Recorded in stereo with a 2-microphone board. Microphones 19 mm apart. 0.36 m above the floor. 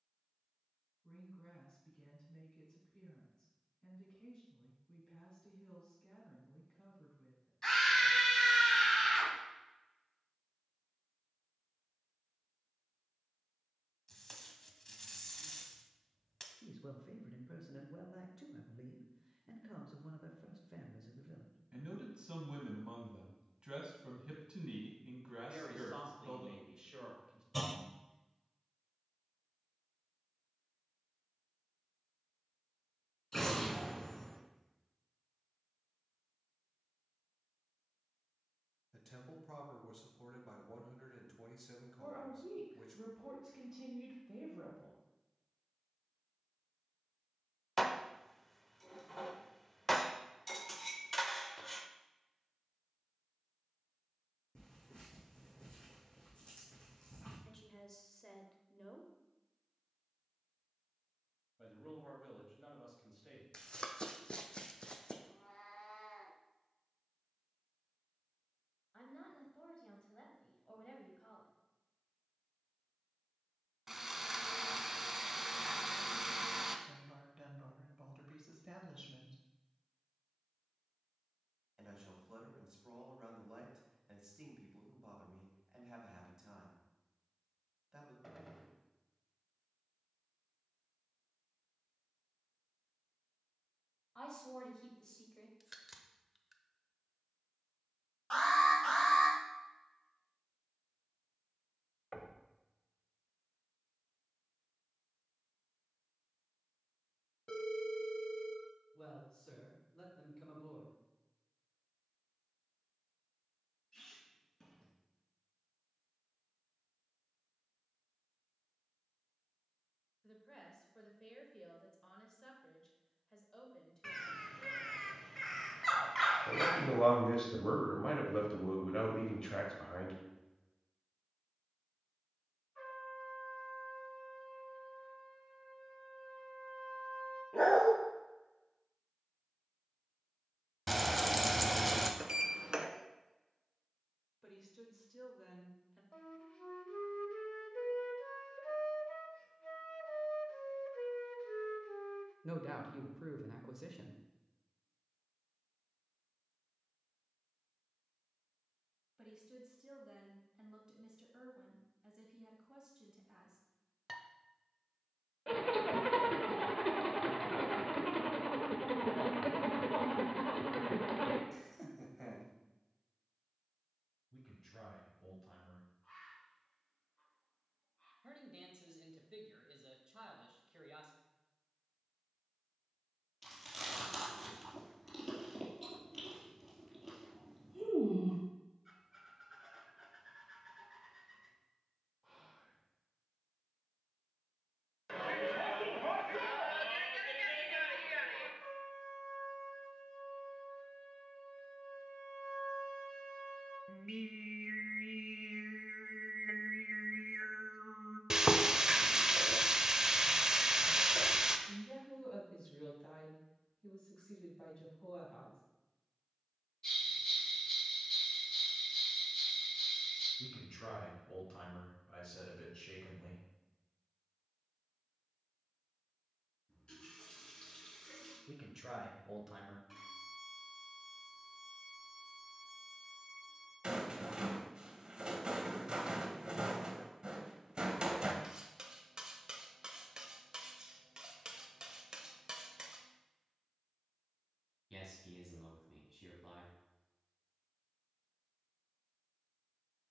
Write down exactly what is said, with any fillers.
Green grass began to make its appearance, and occasionally we passed a hill scatteringly covered with it. He is well favored and person well liked too, I believe, and comes of one of the first families in the village. I noted some women among them, dressed from hip to knee in grass Very skirts softly, you held may be sure. We're continuing. The temple proper was supported by one hundred twenty-seven For a columns, week, which reports continued favorable. And she has said no? By the rule of our village, none of us can stay here. I'm not an authority on telepathy, or whatever you call it. Dunbar, Dunbar, and Balderby's establishment. And I shall flutter and sprawl around the light and sting people who bother me and have a happy time. That was... I swore to keep the secret. Well, sir, let them come aboard. The press for the Fairfield that's honest suffrage has opened to a... Walking along this, the murderer might have left a wound without leaving tracks behind. But he stood still then, and... No doubt he would prove an acquisition. But he stood still then and looked at Mister Irwin as if he had a question to ask. We can try, old-timer. Turning dances into figure is a childish curiosity. Hmm. When Jehu of Israel died, he was succeeded by Jehoahaz. We can try, old-timer, I said a bit shakenly. We can try, old-timer. Yes, he is in love with me, she replied.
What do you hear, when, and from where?
1.0 s a woman speaking: 50° left (ahead or behind), 4 m
7.6 s a scream: 30° left (ahead or behind), 2.5 m
14.1 s tape being pulled: 25° left (ahead or behind), 0.8 m
16.6 s a man speaking: 20° right (ahead or behind), 0.9 m
21.7 s a man speaking: 60° right (ahead or behind), 2 m
25.5 s a woman speaking: 40° right (ahead or behind), 1.6 m
27.5 s a clunk: centre (ahead or behind), 0.5 m
33.3 s an explosion: 25° left (ahead or behind), 1.2 m
38.9 s a man speaking: 15° left (ahead or behind), 1.5 m
42.0 s a woman speaking: 15° right (ahead or behind), 1.3 m
47.8 s dishes clattering: 5° left (ahead or behind), 0.5 m
54.5 s tearing paper: 55° left (ahead or behind), 3.5 m
57.5 s a woman speaking: 20° left (ahead or behind), 1.0 m
61.6 s a man speaking: 10° left (ahead or behind), 2 m
63.5 s running footsteps: 50° left (ahead or behind), 0.9 m; by 65.1 s 60° left (ahead or behind), 0.9 m
65.2 s a cat meowing: 55° left (ahead or behind), 1.2 m
68.9 s a woman speaking: 55° left (ahead or behind), 1.8 m
73.9 s sawing: 15° right (ahead or behind), 0.7 m
76.9 s a woman speaking: 30° right (ahead or behind), 1.7 m
81.8 s a man speaking: 25° right (ahead or behind), 2 m
88.2 s a gunshot: 5° right (ahead or behind), 0.9 m
94.2 s a woman speaking: 35° left (ahead or behind), 1.7 m
95.6 s a crack: 10° right (ahead or behind), 0.7 m
98.3 s an alarm: 45° left (ahead or behind), 3.5 m
102.1 s knocking: 50° left (ahead or behind), 0.9 m
107.5 s a phone ringing: 60° left (ahead or behind), 1.3 m
108.9 s a man speaking: 40° left (ahead or behind), 3.5 m
113.9 s a squeak: 40° left (ahead or behind), 2.5 m
120.2 s a woman speaking: 25° left (ahead or behind), 1.2 m
124.0 s a bird: 10° left (ahead or behind), 0.9 m
126.5 s a man speaking: 40° left (ahead or behind), 1.4 m
132.8 s a trumpet: 35° left (ahead or behind), 3 m
137.5 s a dog barking: 55° left (ahead or behind), 2.5 m
140.9 s frying: 5° left (ahead or behind), 0.6 m
142.2 s a sliding door: 45° right (ahead or behind), 0.7 m
144.4 s a woman speaking: 10° left (ahead or behind), 1.4 m
146.1 s a flute: 50° left (ahead or behind), 0.7 m
152.4 s a man speaking: 20° right (ahead or behind), 0.9 m
159.2 s a woman speaking: 35° right (ahead or behind), 1.8 m
164.1 s dishes clattering: 15° right (ahead or behind), 0.8 m
165.5 s a zipper: 5° left (ahead or behind), 0.8 m
171.5 s laughter: 5° left (ahead or behind), 1.7 m
174.3 s a man speaking: 10° left (ahead or behind), 2.5 m
176.0 s a bird: 65° left (ahead or behind), 3 m
178.2 s a man speaking: 45° right (ahead or behind), 1.5 m
183.4 s chewing: 5° left (ahead or behind), 2.5 m
188.8 s a squeak: 20° right (ahead or behind), 1.0 m
192.2 s whispering: 5° right (ahead or behind), 1.0 m
195.1 s a shout: 20° left (ahead or behind), 1.0 m
198.6 s a trumpet: 65° left (ahead or behind), 1.2 m
203.9 s singing: 30° right (ahead or behind), 0.5 m
208.3 s frying: 40° right (ahead or behind), 0.5 m
211.7 s a woman speaking: 65° left (ahead or behind), 2.0 m
216.8 s a bell: 35° left (ahead or behind), 3.5 m
220.4 s a man speaking: 45° left (ahead or behind), 3.5 m
226.7 s a running tap: 70° left (ahead or behind), 3 m
228.5 s a man speaking: 15° right (ahead or behind), 1.0 m
229.9 s a violin: centre (ahead or behind), 3 m
233.8 s a rattle: 55° right (ahead or behind), 1.0 m
238.4 s cutlery clinking: 45° right (ahead or behind), 0.9 m
244.9 s a man speaking: 15° right (ahead or behind), 2.5 m